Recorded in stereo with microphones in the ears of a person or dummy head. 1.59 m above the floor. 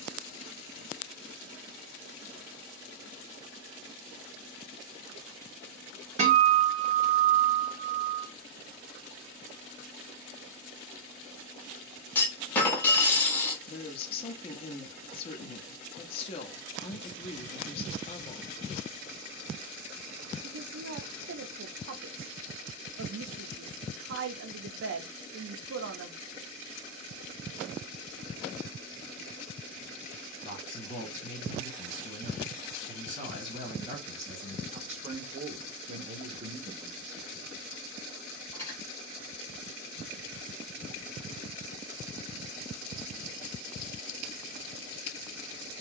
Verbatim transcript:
There's something in it, certainly, but still, I agree that this is trouble. It is not pitiful puppets of mistresses tied under the bed when you foot on them. Locks and bolts made no difference to another, and he saw as well in darkness as in the dark. Sprang forward, then almost immediately disappeared.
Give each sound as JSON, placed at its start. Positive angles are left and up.
{"t": 6.2, "sound": "a guitar", "side_deg": -35, "distance_m": 0.7}
{"t": 12.2, "sound": "a clunk", "side_deg": 20, "distance_m": 0.7}
{"t": 13.7, "sound": "a woman speaking", "side_deg": 40, "distance_m": 0.6}
{"t": 20.4, "sound": "a woman speaking", "side_deg": -70, "distance_m": 0.6}
{"t": 30.4, "sound": "a man speaking", "side_deg": 55, "distance_m": 1.7}
{"t": 34.7, "sound": "a man speaking", "side_deg": -35, "distance_m": 0.6}
{"t": 38.5, "sound": "cutlery clinking", "side_deg": 15, "distance_m": 1.5}